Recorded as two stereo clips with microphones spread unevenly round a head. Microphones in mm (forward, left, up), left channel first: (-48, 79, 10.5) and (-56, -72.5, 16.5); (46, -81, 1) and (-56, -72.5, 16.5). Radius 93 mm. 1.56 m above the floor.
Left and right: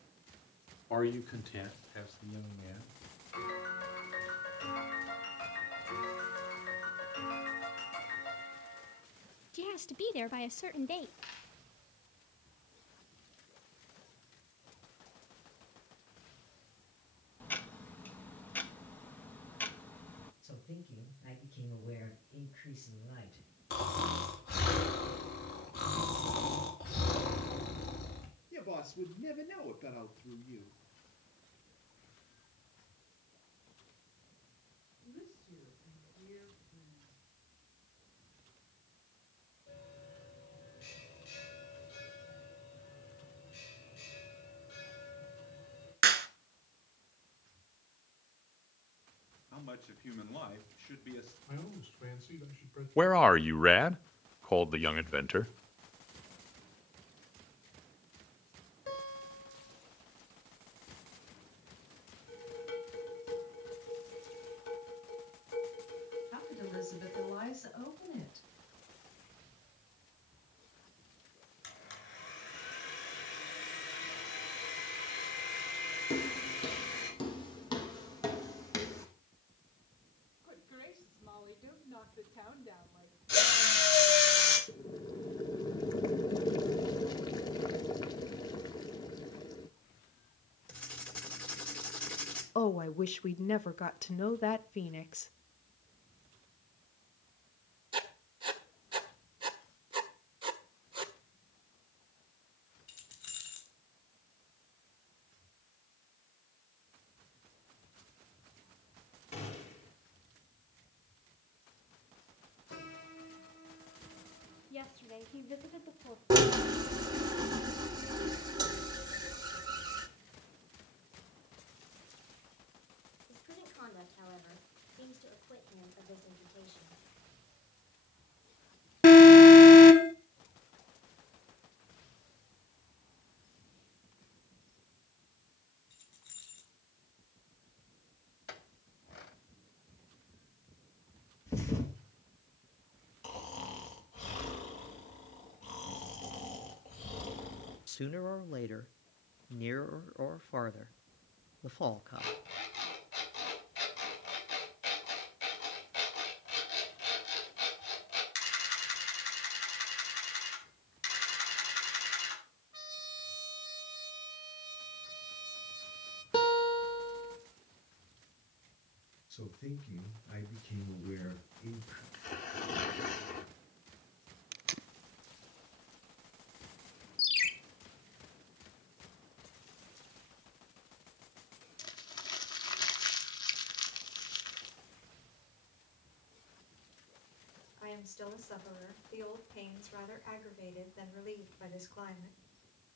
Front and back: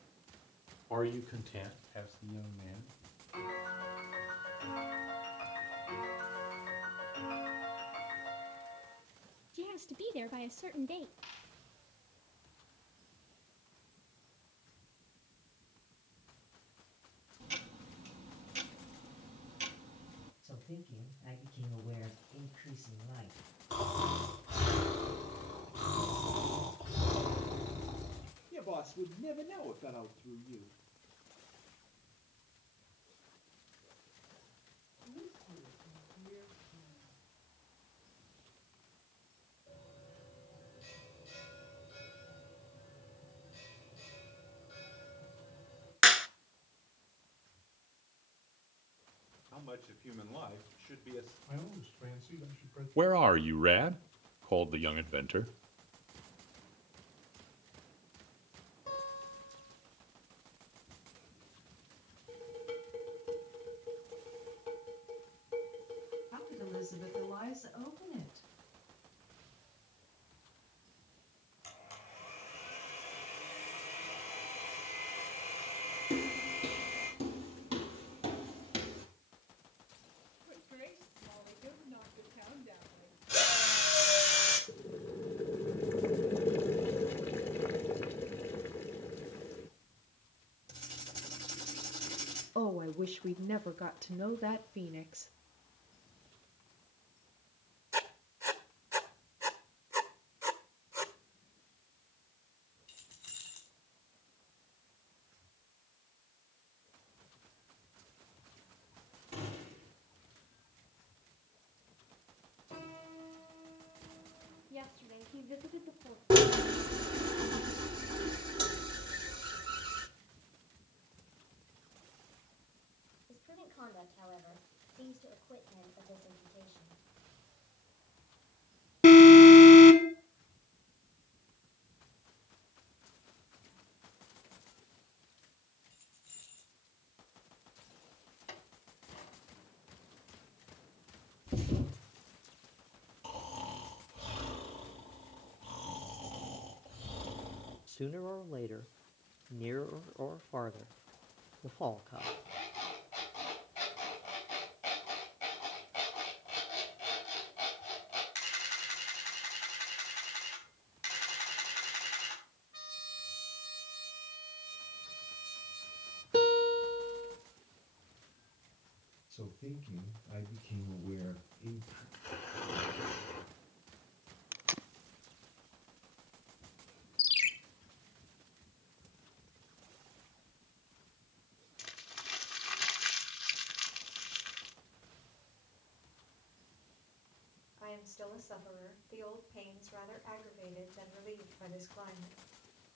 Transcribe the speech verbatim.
Are you content? Asked the young man. He has to be there by a certain date. So thinking, I became aware of increasing light. Your boss would never know it got out through you. How much of human life should be a... Well, Mister Fancy, I should press... Where are you, Rad? Called the young inventor. How could Elizabeth Eliza open it? Oh, I wish we'd never got to know that Phoenix. Yesterday, he visited the port. Conduct, however, seems to acquit him of this imputation. Sooner or later, nearer or farther, the fall comes. So thinking, I became aware of increase. I am still a sufferer, the old pains rather aggravated than relieved by this climate.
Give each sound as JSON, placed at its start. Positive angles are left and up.
{"t": 0.9, "sound": "a man speaking", "azimuth_deg": 90, "distance_m": 3.5}
{"t": 3.3, "sound": "a piano", "azimuth_deg": 70, "distance_m": 7.5}
{"t": 9.5, "sound": "a woman speaking", "azimuth_deg": 130, "distance_m": 0.6}
{"t": 11.2, "sound": "a dropped coin", "azimuth_deg": 110, "distance_m": 5.5}
{"t": 17.4, "sound": "ticking", "azimuth_deg": 165, "distance_m": 1.3}
{"t": 20.4, "sound": "a man speaking", "azimuth_deg": 75, "distance_m": 9.0}
{"t": 23.7, "sound": "snoring", "azimuth_deg": 105, "distance_m": 3.5}
{"t": 28.5, "sound": "a woman speaking", "azimuth_deg": 50, "distance_m": 4.0}
{"t": 35.0, "sound": "a woman speaking", "azimuth_deg": 85, "distance_m": 9.0}
{"t": 39.7, "sound": "a bell", "azimuth_deg": 55, "distance_m": 7.0}
{"t": 46.0, "sound": "a clap", "azimuth_deg": -105, "distance_m": 1.7}
{"t": 49.5, "sound": "a man speaking", "azimuth_deg": 90, "distance_m": 3.0}
{"t": 51.5, "sound": "a man speaking", "azimuth_deg": 80, "distance_m": 6.5}
{"t": 53.0, "sound": "a man speaking", "azimuth_deg": 175, "distance_m": 0.6}
{"t": 58.9, "sound": "a guitar", "azimuth_deg": 70, "distance_m": 6.5}
{"t": 62.3, "sound": "dishes clattering", "azimuth_deg": 95, "distance_m": 6.0}
{"t": 66.3, "sound": "a woman speaking", "azimuth_deg": 65, "distance_m": 9.0}
{"t": 71.6, "sound": "a blender", "azimuth_deg": 55, "distance_m": 6.5}
{"t": 76.1, "sound": "footsteps", "azimuth_deg": 135, "distance_m": 5.0}
{"t": 80.4, "sound": "a woman speaking", "azimuth_deg": 150, "distance_m": 4.5}
{"t": 83.3, "sound": "a drill", "azimuth_deg": 90, "distance_m": 9.0}
{"t": 84.7, "sound": "boiling", "azimuth_deg": 60, "distance_m": 0.7}
{"t": 90.7, "sound": "writing", "azimuth_deg": 170, "distance_m": 4.0}
{"t": 92.5, "sound": "a woman speaking", "azimuth_deg": 130, "distance_m": 1.0}
{"t": 97.9, "sound": "writing", "azimuth_deg": -140, "distance_m": 1.7}
{"t": 102.9, "sound": "keys jangling", "azimuth_deg": 65, "distance_m": 4.0}
{"t": 109.3, "sound": "a gunshot", "azimuth_deg": 130, "distance_m": 5.5}
{"t": 112.7, "sound": "a piano", "azimuth_deg": 55, "distance_m": 9.0}
{"t": 114.7, "sound": "a woman speaking", "azimuth_deg": 135, "distance_m": 4.5}
{"t": 116.3, "sound": "a drill", "azimuth_deg": -155, "distance_m": 2.0}
{"t": 123.3, "sound": "a woman speaking", "azimuth_deg": 75, "distance_m": 4.0}
{"t": 129.0, "sound": "an alarm", "azimuth_deg": 35, "distance_m": 1.1}
{"t": 135.9, "sound": "keys jangling", "azimuth_deg": 60, "distance_m": 8.5}
{"t": 138.5, "sound": "a clink", "azimuth_deg": 50, "distance_m": 1.7}
{"t": 141.5, "sound": "a thud", "azimuth_deg": 160, "distance_m": 4.0}
{"t": 143.2, "sound": "snoring", "azimuth_deg": 125, "distance_m": 3.5}
{"t": 147.9, "sound": "a man speaking", "azimuth_deg": 75, "distance_m": 0.6}
{"t": 152.2, "sound": "an alarm clock", "azimuth_deg": 75, "distance_m": 7.5}
{"t": 158.3, "sound": "a camera shutter", "azimuth_deg": 75, "distance_m": 9.5}
{"t": 162.7, "sound": "a trumpet", "azimuth_deg": -155, "distance_m": 1.8}
{"t": 166.3, "sound": "a guitar", "azimuth_deg": 145, "distance_m": 3.0}
{"t": 169.3, "sound": "a man speaking", "azimuth_deg": 60, "distance_m": 8.5}
{"t": 172.1, "sound": "tearing paper", "azimuth_deg": 75, "distance_m": 1.5}
{"t": 174.5, "sound": "tape being pulled", "azimuth_deg": -115, "distance_m": 0.5}
{"t": 177.2, "sound": "a ringtone", "azimuth_deg": 35, "distance_m": 1.1}
{"t": 181.8, "sound": "crumpling", "azimuth_deg": 110, "distance_m": 1.2}
{"t": 187.8, "sound": "a woman speaking", "azimuth_deg": 75, "distance_m": 6.0}